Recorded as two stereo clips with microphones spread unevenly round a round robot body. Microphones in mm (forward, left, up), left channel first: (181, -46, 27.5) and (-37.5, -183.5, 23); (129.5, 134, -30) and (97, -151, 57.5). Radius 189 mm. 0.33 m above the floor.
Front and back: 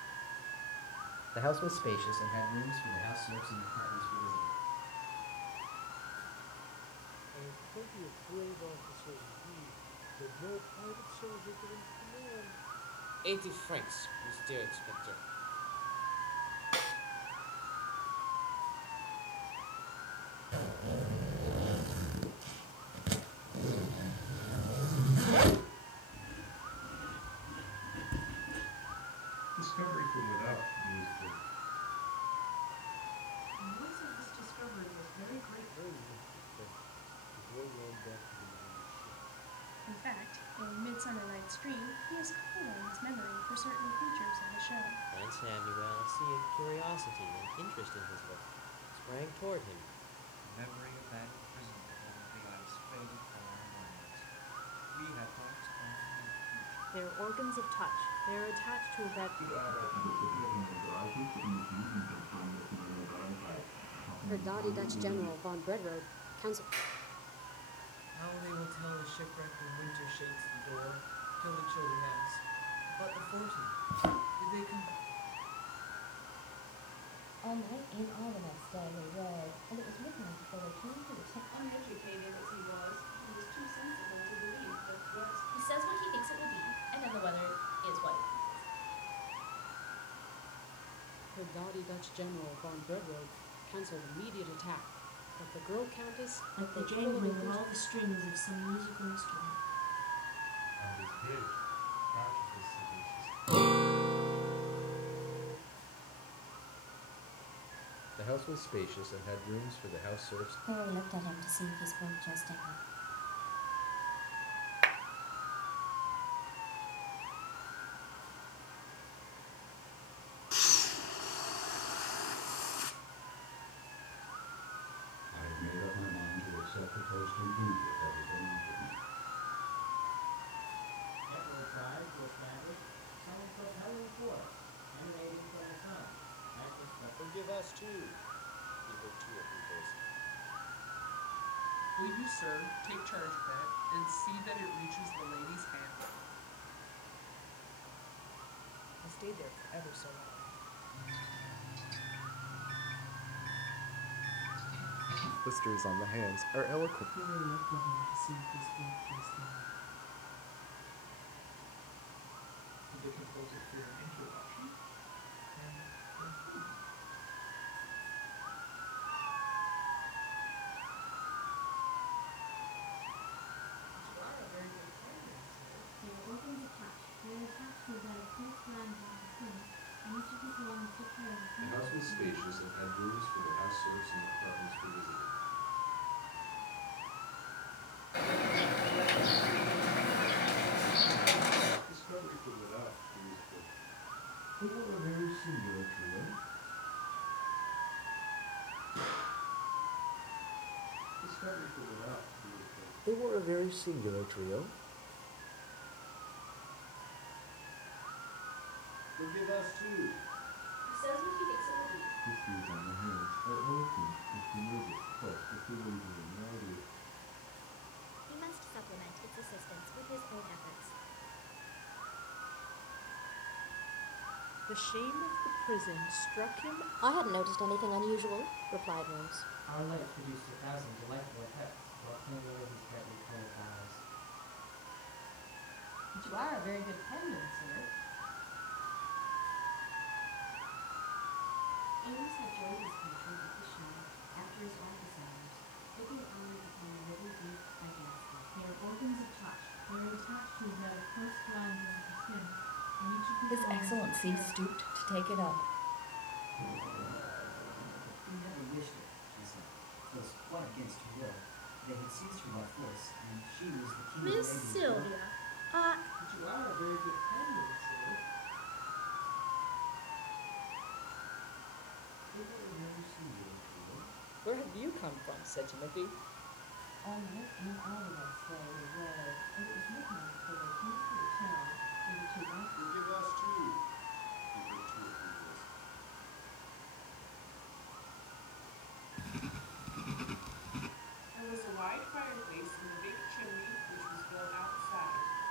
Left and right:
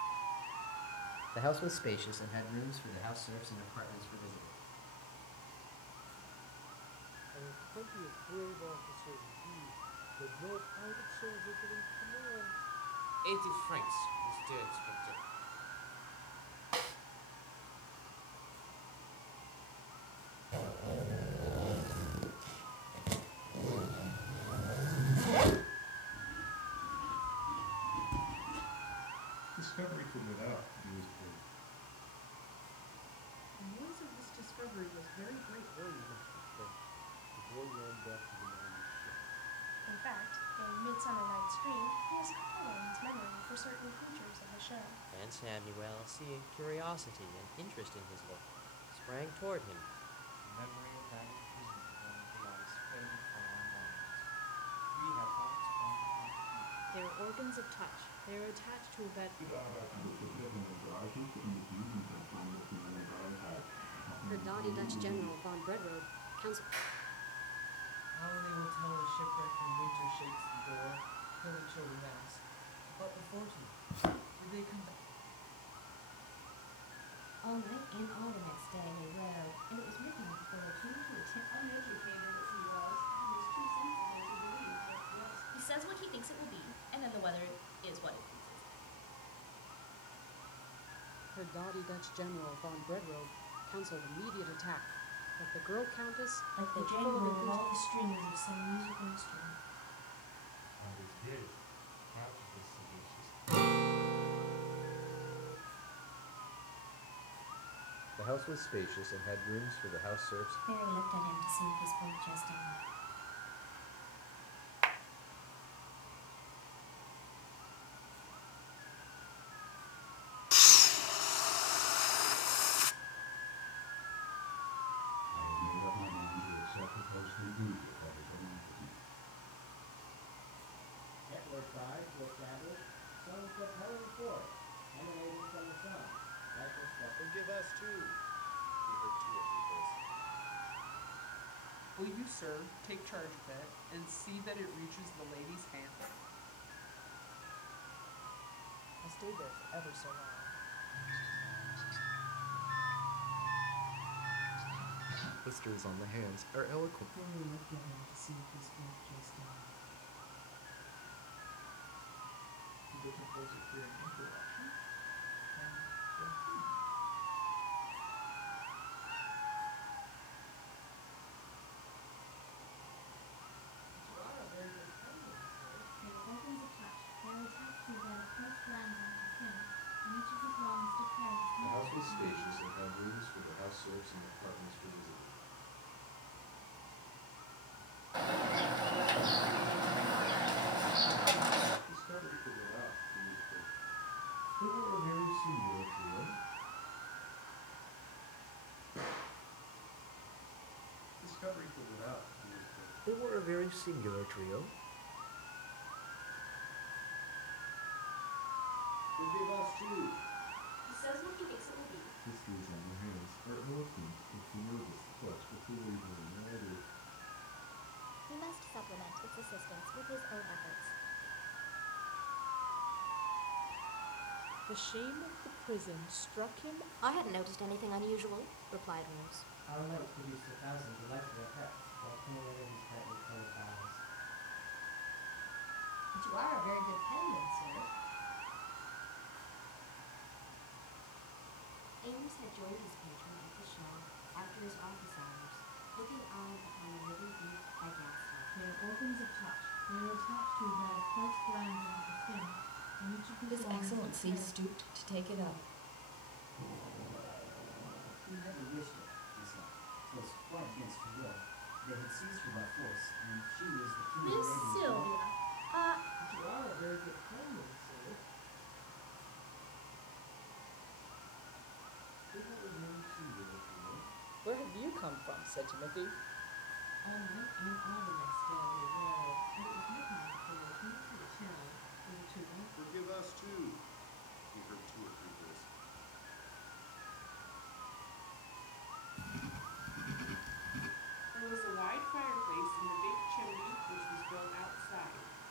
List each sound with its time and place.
1.4 s a man speaking: 115° left, 0.9 m; by 4.6 s 75° left, 3.5 m
7.3 s a man speaking: 5° left, 1.1 m
13.2 s a man speaking: 100° right, 1.7 m
16.7 s a snare drum: 110° right, 3 m
20.5 s a zipper: 120° right, 1.8 m
26.1 s writing: 145° right, 7.5 m
29.6 s a man speaking: 20° left, 6 m
33.6 s a woman speaking: 30° left, 4 m
35.7 s a man speaking: 10° left, 1.3 m
39.9 s a woman speaking: 100° right, 2 m
45.1 s a man speaking: 35° left, 0.9 m
50.4 s a man speaking: 110° right, 2.5 m
56.9 s a woman speaking: 40° right, 1.2 m
59.4 s a man speaking: 150° right, 3.5 m
64.3 s a woman speaking: 85° right, 1.0 m
66.7 s a clap: 145° right, 6 m
68.2 s a man speaking: 160° right, 1.5 m
73.9 s a thud: 145° left, 0.9 m
77.4 s a woman speaking: 105° left, 1.9 m
81.5 s a woman speaking: 145° right, 7.5 m
85.5 s a woman speaking: 70° left, 1.8 m
91.4 s a woman speaking: 80° left, 0.9 m
96.6 s a woman speaking: 120° right, 3.5 m
100.8 s a man speaking: 145° right, 8 m
103.5 s a guitar: 95° right, 1.2 m
108.2 s a man speaking: 40° left, 1.1 m
110.7 s a woman speaking: 75° right, 2.5 m
114.8 s a clap: 125° right, 1.2 m
120.5 s breathing: 80° left, 0.5 m
125.3 s a man speaking: 140° right, 6.5 m
131.3 s a man speaking: 170° right, 4 m
137.2 s a man speaking: 25° right, 1.6 m
142.0 s a woman speaking: 5° right, 2.5 m
146.0 s keys jangling: 160° right, 6 m
149.0 s a woman speaking: 5° right, 1.6 m
150.9 s a microwave: 155° right, 7 m
155.4 s a man speaking: 70° right, 1.2 m
157.2 s a woman speaking: 45° right, 4 m
162.9 s a man speaking: 145° right, 6.5 m
169.0 s a cat meowing: 140° left, 6 m
174.0 s a woman speaking: 145° right, 2.0 m
176.0 s a woman speaking: 140° left, 5 m
181.6 s a man speaking: 145° right, 7 m
188.1 s a bird: 10° right, 2.5 m
191.9 s a man speaking: straight behind, 5.5 m
194.6 s a man speaking: 150° left, 2.5 m
198.9 s a gunshot: straight behind, 2.5 m
201.2 s a man speaking: 135° left, 4.5 m
203.1 s a man speaking: 110° right, 1.1 m
209.2 s a man speaking: 160° right, 6.5 m
210.9 s a woman speaking: 145° left, 7 m
212.2 s a man speaking: 120° left, 1.7 m
218.3 s a woman speaking: 40° left, 1.2 m
224.7 s a woman speaking: 10° right, 1.1 m
227.0 s a woman speaking: 90° right, 1.0 m
229.7 s a man speaking: 155° right, 3 m
236.1 s a woman speaking: 120° left, 2.5 m
242.0 s a woman speaking: 90° left, 3 m
248.6 s a woman speaking: straight behind, 5.5 m
253.5 s a woman speaking: 50° right, 2 m
256.6 s an explosion: 155° right, 5.5 m
258.3 s a man speaking: 145° right, 7.5 m
264.2 s a woman speaking: 145° right, 1.2 m
266.2 s a woman speaking: 165° right, 6 m
272.3 s a man speaking: 175° right, 5 m
274.4 s a woman speaking: 5° right, 1.4 m
277.0 s a woman speaking: 120° left, 2.5 m
282.8 s a man speaking: 55° left, 3.5 m
289.2 s writing: 55° right, 2.5 m
291.3 s a woman speaking: 30° left, 6 m